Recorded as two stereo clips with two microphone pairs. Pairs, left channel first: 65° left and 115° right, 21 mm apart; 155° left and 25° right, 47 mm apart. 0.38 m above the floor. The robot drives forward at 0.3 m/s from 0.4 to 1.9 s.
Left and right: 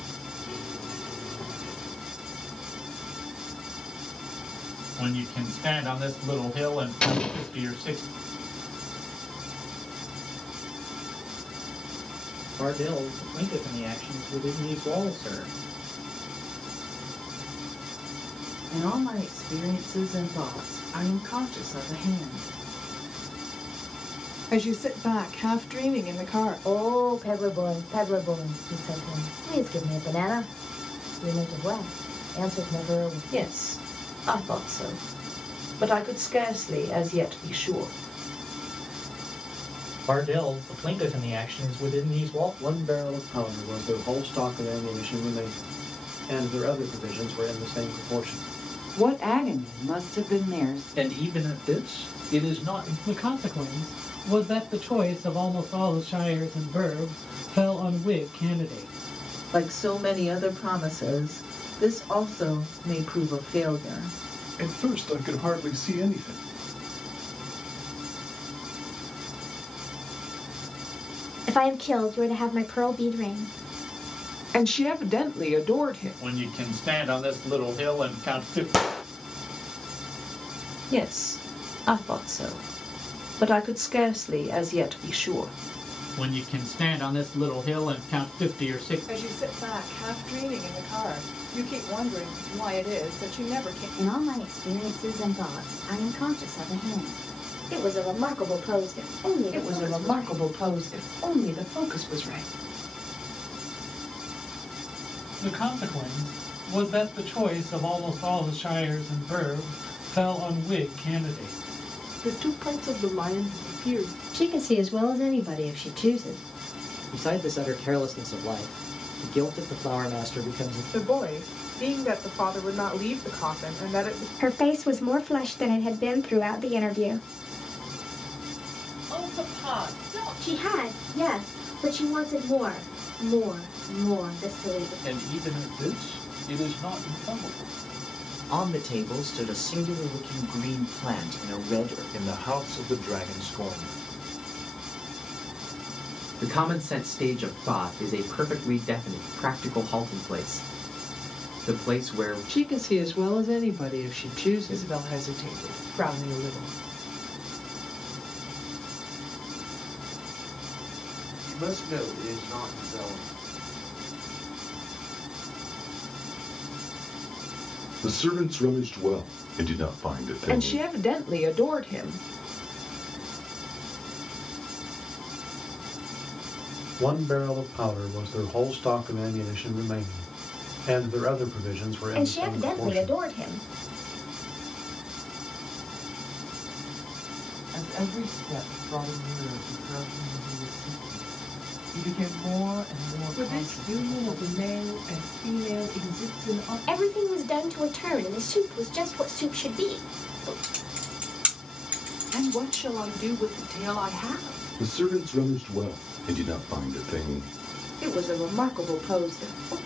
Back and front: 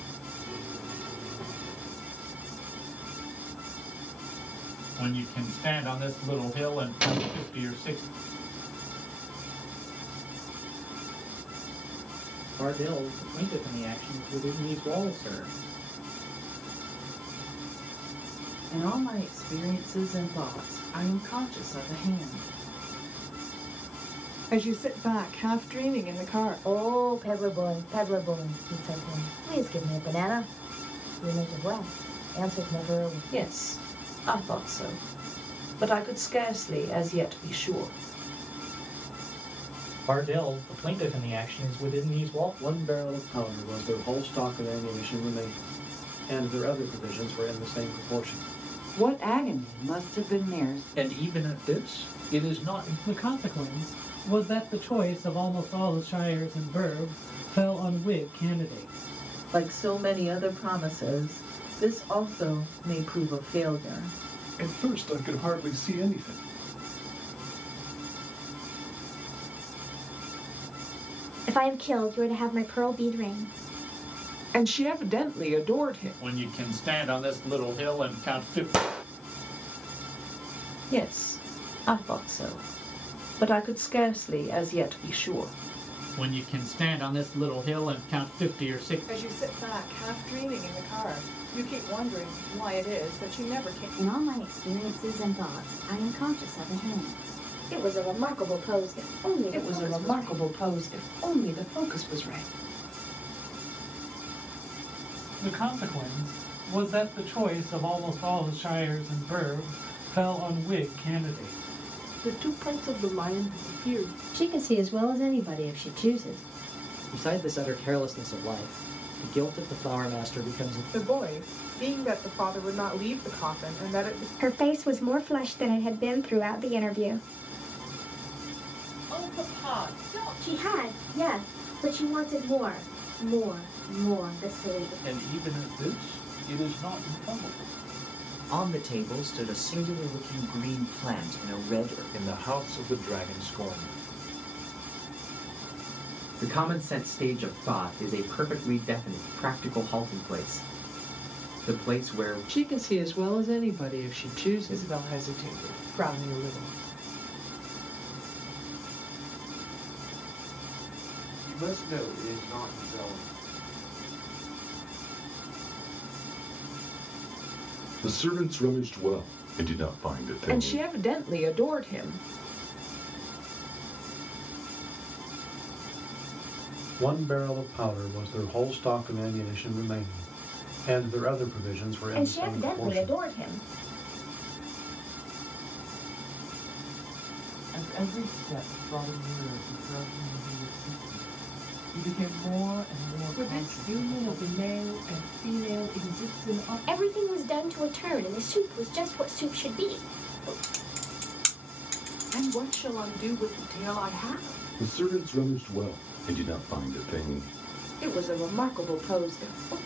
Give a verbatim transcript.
When you can stand on this little hill and punch fifty or sixty. Bardell is the plaintiff in the actions within these walls, sir. In all my experiences and thoughts, I am conscious of a hand. As you sit back, half dreaming in the car. Oh, peddler boy, peddler boy, he said to him, please give me a banana. Your native west answered never a word. Yes, I thought so, but I could scarcely as yet be sure. Bardell, the plaintiff in the action, is within these walls. One barrel of powder was their whole stock of ammunition remaining, and their other provisions were in the same proportion. What agony must have been theirs. And even at this, it is not. The consequence was that the choice of almost all the shires and burghs fell on Whig candidates. Like so many other promises, this also may prove a failure. At first, I could hardly see anything. If I am killed, you are to have my pearl bead ring. And she evidently adored him. When you can stand on this little hill and count fifty. Yes, I thought so, but I could scarcely as yet be sure. When you can stand on this little hill and count fifty or sixty. As you sit back, half dreaming in the car, you keep wondering why it is that you never came. In all my experiences and thoughts, I am conscious of a hand. It was a remarkable pose, if only the It was a remarkable was right. pose, if only the focus was right. The consequence was that the choice of almost all the shires and burghs fell on Whig candidates. The two points of the lion disappeared. She can see as well as anybody if she chooses. Beside this utter carelessness of life, the guilt of the flower master becomes a... The boy, seeing that the father would not leave the coffin and that it was... Her face was more flushed than it had been throughout the interview. Oh, Papa, don't! She had, yes, but she wanted more. More, more, the silly... And even at this, it is not improbable. On the table stood a singular-looking green plant in a red earth. In the house of the dragon scorner. The common-sense stage of thought is a perfectly definite, practical halting place. The place where... She can see as well as anybody if she chooses. Isabel hesitated, frowning a little. You must know it is not Giselle. The servants rummaged well and did not find a thing. And she evidently adored him. One barrel of powder was their whole stock of ammunition remaining, and their other provisions were in the same proportion. And she evidently adored him. As every step brought him nearer to her whom he was seeking, he became more and more For this union of the male and female exists in all... Everything was done to a turn, and the soup was just what soup should be. And what shall I do with the tale I have? The servants rummaged well and did not find a thing. It was a remarkable pose.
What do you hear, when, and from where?
5.0 s a man speaking: 160° right, 2.5 m
7.0 s an explosion: 30° left, 0.6 m
12.6 s a man speaking: 35° right, 2.0 m
18.7 s a woman speaking: 130° right, 1.2 m
24.5 s a woman speaking: 5° right, 0.9 m
26.6 s a woman speaking: 40° left, 1.2 m
33.3 s a woman speaking: 120° right, 2 m
40.1 s a man speaking: 65° right, 2.0 m
42.6 s a man speaking: 135° right, 2 m
49.0 s a woman speaking: 160° left, 1.0 m
51.0 s a man speaking: 110° right, 1.5 m
53.0 s a man speaking: 175° left, 1.7 m
59.5 s a woman speaking: 5° right, 1.3 m
64.6 s a man speaking: 80° right, 1.5 m
71.5 s a woman speaking: 25° right, 0.8 m
74.5 s a woman speaking: 45° left, 0.8 m
76.2 s a man speaking: 100° right, 1.5 m
78.7 s a gunshot: 40° right, 0.5 m
80.9 s a woman speaking: 165° right, 1.2 m
86.2 s a man speaking: 45° left, 1.3 m
89.1 s a woman speaking: 100° right, 1.2 m
94.0 s a woman speaking: 35° right, 2 m
97.7 s a woman speaking: 60° right, 1.1 m
99.5 s a woman speaking: 130° right, 2 m
105.4 s a man speaking: 10° left, 2.5 m
112.2 s a woman speaking: 60° right, 1.0 m
114.3 s a woman speaking: 40° right, 1.7 m
117.1 s a man speaking: 35° left, 1.0 m
120.9 s a woman speaking: 35° left, 1.1 m
124.4 s a woman speaking: 15° left, 0.8 m
129.1 s a woman speaking: 130° right, 2.5 m
130.4 s a woman speaking: straight ahead, 1.5 m
135.0 s a man speaking: 10° left, 1.8 m
138.5 s a man speaking: 15° left, 1.4 m
142.1 s a man speaking: 60° right, 1.0 m
146.4 s a man speaking: 50° right, 1.4 m
152.5 s a woman speaking: 50° left, 0.9 m
154.7 s a woman speaking: 30° right, 1.4 m
161.4 s a woman speaking: 170° right, 2 m
168.0 s a man speaking: 90° right, 1.1 m
170.5 s a woman speaking: 45° left, 0.9 m
177.0 s a man speaking: 85° right, 2.0 m
182.2 s a woman speaking: 170° left, 1.5 m
187.7 s a woman speaking: 160° right, 2.5 m
193.4 s a woman speaking: 30° left, 1.5 m
196.9 s a woman speaking: 25° left, 1.2 m
200.6 s typing on a keyboard: 115° right, 1.6 m
202.3 s a woman speaking: 175° left, 1.4 m
204.8 s a man speaking: 170° right, 1.0 m
208.0 s a woman speaking: 135° right, 1.0 m